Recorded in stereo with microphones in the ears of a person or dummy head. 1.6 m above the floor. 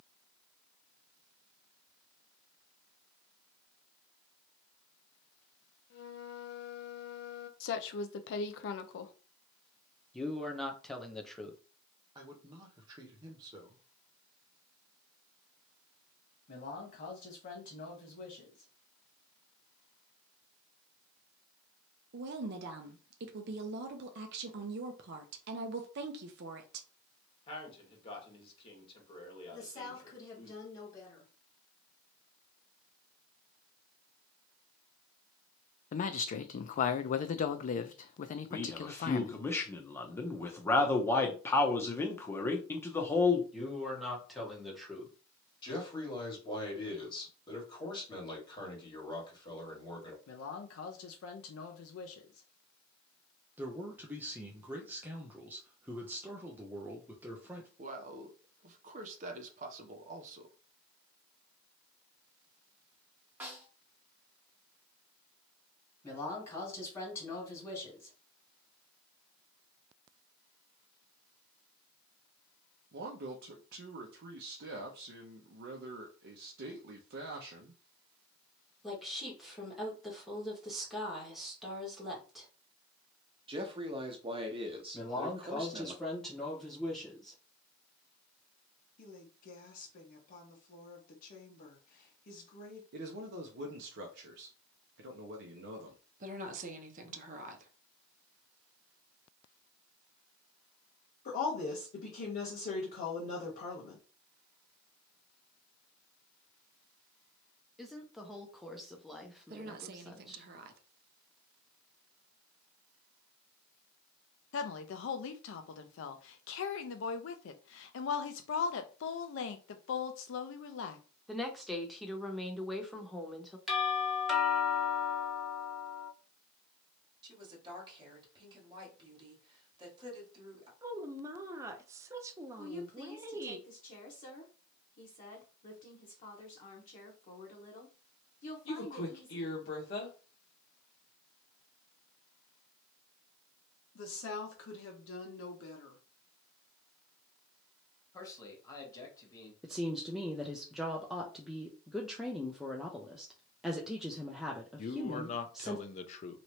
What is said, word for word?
Such was the petty chronicle. You are not telling the truth. I would not have treated him so. Milan caused his friend to know of his wishes. Well, madame, it will be a laudable action on your part, and I will thank you for it. Harrington had gotten his king temporarily out of danger. The South could have done no better. The magistrate inquired whether the dog lived with any particular fireman. We have a field commission in London with rather wide powers of inquiry into the whole... You are not telling the truth. Jeff realized why it is that of course men like Carnegie or Rockefeller and Morgan... Milan caused his friend to know of his wishes. There were to be seen great scoundrels who had startled the world with their fright. Well, of course that is possible also. Milan caused his friend to know of his wishes. Longueville took two or three steps in rather a stately fashion. Like sheep from out the fold of the sky, stars leapt. Jeff realized why it is. Milan caused his friend to know of his wishes. He lay gasping upon the floor of the chamber. His great... It is one of those wooden structures. I don't know whether you know them. Better not say anything to her either. For all this, it became necessary to call another parliament. Isn't the whole course of life... Better not say anything to her either. Suddenly, the whole leaf toppled and fell, carrying the boy with it, and while he sprawled at full length, the fold slowly relaxed. The next day, Tito remained away from home until... She was a dark-haired, pink and white beauty that flitted through... Oh, Mama, it's such a long Will you please to take this chair, sir? He said, lifting his father's armchair forward a little. You'll find you have a quick easy. ear, Bertha. The South could have done no better. Personally, I object to being... It seems to me that his job ought to be good training for a novelist, as it teaches him a habit of you human... You are not telling the truth.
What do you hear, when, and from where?
5.9 s a flute: 65° left (ahead or behind), 0.6 m
7.6 s a woman speaking: 65° left (ahead or behind), 0.6 m
10.1 s a man speaking: 15° left (ahead or behind), 0.7 m
12.2 s a man speaking: 25° right (ahead or behind), 0.7 m
16.5 s a man speaking: 50° left (ahead or behind), 1.3 m
22.1 s a woman speaking: 65° right (ahead or behind), 0.6 m
27.5 s a man speaking: 35° left (ahead or behind), 1.6 m
29.5 s a woman speaking: 30° left (ahead or behind), 2 m
35.9 s a man speaking: 50° left (ahead or behind), 0.5 m
38.5 s a man speaking: 20° left (ahead or behind), 0.6 m
43.5 s a man speaking: centre (ahead or behind), 1.5 m
45.6 s a man speaking: 35° left (ahead or behind), 1.9 m
50.3 s a man speaking: 85° left, 0.6 m
53.6 s a man speaking: 15° right (ahead or behind), 0.6 m
57.8 s a man speaking: 45° right (ahead or behind), 0.6 m
63.4 s a snare drum: 20° right (ahead or behind), 0.9 m
66.0 s a man speaking: 25° left (ahead or behind), 2 m
72.9 s a man speaking: 55° right (ahead or behind), 0.6 m
78.8 s a woman speaking: 10° left (ahead or behind), 1.7 m
83.5 s a man speaking: 30° right (ahead or behind), 0.8 m
84.9 s a man speaking: 15° left (ahead or behind), 1.1 m
89.0 s a woman speaking: 50° left (ahead or behind), 1.2 m
92.9 s a man speaking: 55° right (ahead or behind), 0.6 m
96.2 s a woman speaking: 50° right (ahead or behind), 0.9 m
101.2 s a woman speaking: 60° left (ahead or behind), 1.2 m
107.8 s a woman speaking: 5° right (ahead or behind), 0.6 m
109.5 s a woman speaking: 60° right (ahead or behind), 0.7 m
114.5 s a woman speaking: 80° left, 0.7 m
121.3 s a woman speaking: 5° left (ahead or behind), 0.8 m
123.7 s a doorbell: centre (ahead or behind), 1.6 m
127.2 s a woman speaking: 30° right (ahead or behind), 1.7 m
130.8 s a woman speaking: 20° right (ahead or behind), 0.6 m
132.6 s a woman speaking: 50° left (ahead or behind), 0.9 m
138.7 s a woman speaking: 50° left (ahead or behind), 0.8 m
143.9 s a woman speaking: 75° left (ahead or behind), 1.2 m
148.1 s a man speaking: 30° left (ahead or behind), 1.4 m
149.6 s a woman speaking: centre (ahead or behind), 0.5 m
154.8 s a man speaking: 40° left (ahead or behind), 0.7 m